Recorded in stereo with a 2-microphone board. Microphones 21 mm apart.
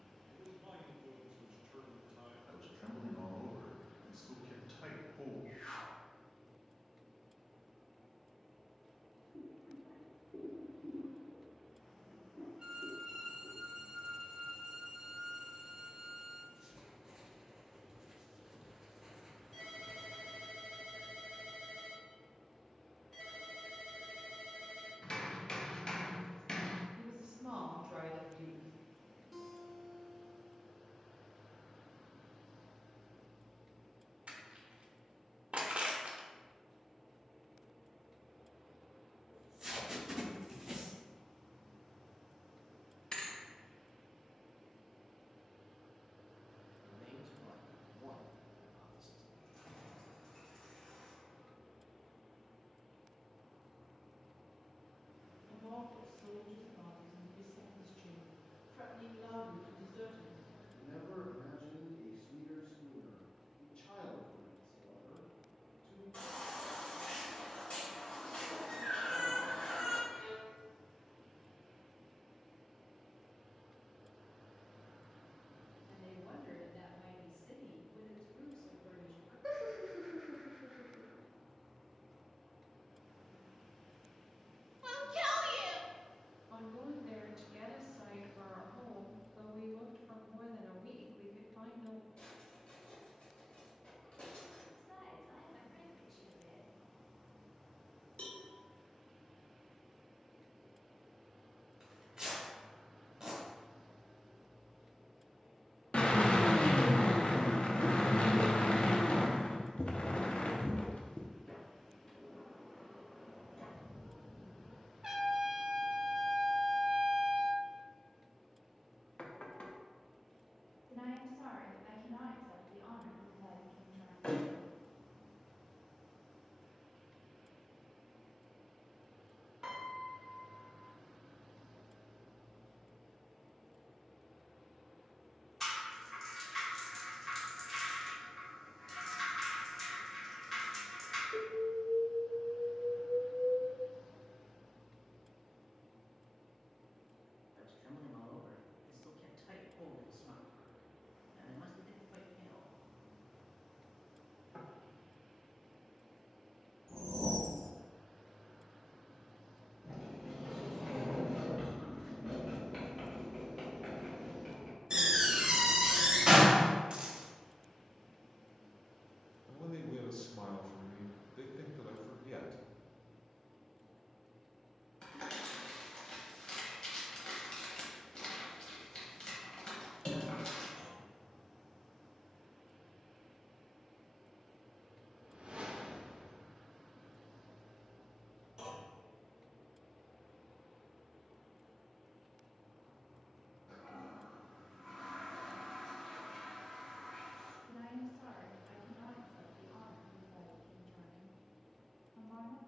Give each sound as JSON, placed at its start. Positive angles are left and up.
{"t": 0.3, "sound": "a man speaking", "side_deg": -45, "distance_m": 0.8}
{"t": 2.5, "sound": "a man speaking", "side_deg": 15, "distance_m": 0.8}
{"t": 5.5, "sound": "a whoosh", "side_deg": 55, "distance_m": 0.9}
{"t": 9.3, "sound": "boiling", "side_deg": 75, "distance_m": 1.3}
{"t": 12.6, "sound": "a violin", "side_deg": -35, "distance_m": 1.2}
{"t": 16.5, "sound": "writing", "side_deg": -25, "distance_m": 0.8}
{"t": 19.5, "sound": "a ringtone", "side_deg": 15, "distance_m": 2.0}
{"t": 25.0, "sound": "hammering", "side_deg": 40, "distance_m": 0.5}
{"t": 27.0, "sound": "a woman speaking", "side_deg": -55, "distance_m": 1.0}
{"t": 29.3, "sound": "a guitar", "side_deg": -5, "distance_m": 0.6}
{"t": 34.3, "sound": "crushing", "side_deg": -70, "distance_m": 0.7}
{"t": 39.3, "sound": "tape being pulled", "side_deg": -25, "distance_m": 1.7}
{"t": 43.1, "sound": "a thud", "side_deg": 40, "distance_m": 0.6}
{"t": 46.8, "sound": "a man speaking", "side_deg": -10, "distance_m": 0.6}
{"t": 49.3, "sound": "keys jangling", "side_deg": 30, "distance_m": 1.4}
{"t": 55.5, "sound": "a woman speaking", "side_deg": 35, "distance_m": 1.9}
{"t": 60.7, "sound": "a man speaking", "side_deg": 50, "distance_m": 1.3}
{"t": 66.1, "sound": "a baby crying", "side_deg": 60, "distance_m": 1.4}
{"t": 70.1, "sound": "a violin", "side_deg": 65, "distance_m": 1.4}
{"t": 75.9, "sound": "a woman speaking", "side_deg": 45, "distance_m": 1.8}
{"t": 79.4, "sound": "laughter", "side_deg": -20, "distance_m": 0.7}
{"t": 84.8, "sound": "a shout", "side_deg": -30, "distance_m": 0.6}
{"t": 86.5, "sound": "a woman speaking", "side_deg": -15, "distance_m": 1.3}
{"t": 92.2, "sound": "a drawer", "side_deg": 55, "distance_m": 1.9}
{"t": 94.7, "sound": "a woman speaking", "side_deg": 10, "distance_m": 1.6}
{"t": 98.2, "sound": "a cowbell", "side_deg": 70, "distance_m": 0.5}
{"t": 101.8, "sound": "tearing paper", "side_deg": -25, "distance_m": 1.7}
{"t": 105.9, "sound": "a drill", "side_deg": 65, "distance_m": 0.5}
{"t": 111.5, "sound": "a sliding door", "side_deg": 40, "distance_m": 1.3}
{"t": 113.4, "sound": "a bird", "side_deg": 15, "distance_m": 0.6}
{"t": 115.0, "sound": "a trumpet", "side_deg": -25, "distance_m": 0.7}
{"t": 119.2, "sound": "knocking", "side_deg": 55, "distance_m": 0.5}
{"t": 120.9, "sound": "a woman speaking", "side_deg": 15, "distance_m": 1.8}
{"t": 124.2, "sound": "a thud", "side_deg": 40, "distance_m": 0.7}
{"t": 129.6, "sound": "a piano", "side_deg": -35, "distance_m": 0.8}
{"t": 135.6, "sound": "a rattle", "side_deg": 10, "distance_m": 1.1}
{"t": 141.3, "sound": "an alarm", "side_deg": -5, "distance_m": 0.7}
{"t": 147.6, "sound": "a man speaking", "side_deg": 35, "distance_m": 2.0}
{"t": 154.5, "sound": "knocking", "side_deg": -20, "distance_m": 0.8}
{"t": 156.9, "sound": "a whoosh", "side_deg": 30, "distance_m": 1.6}
{"t": 159.8, "sound": "a sliding door", "side_deg": 0, "distance_m": 1.4}
{"t": 164.9, "sound": "a door slam", "side_deg": -35, "distance_m": 0.8}
{"t": 166.9, "sound": "a dropped coin", "side_deg": -45, "distance_m": 1.1}
{"t": 169.5, "sound": "a man speaking", "side_deg": 35, "distance_m": 0.7}
{"t": 175.0, "sound": "crumpling", "side_deg": 40, "distance_m": 1.4}
{"t": 180.8, "sound": "a clunk", "side_deg": -50, "distance_m": 1.0}
{"t": 185.2, "sound": "a whoosh", "side_deg": -60, "distance_m": 0.6}
{"t": 188.6, "sound": "a clunk", "side_deg": -30, "distance_m": 1.3}
{"t": 193.7, "sound": "a toilet flushing", "side_deg": 20, "distance_m": 1.4}
{"t": 197.7, "sound": "a woman speaking", "side_deg": 15, "distance_m": 1.1}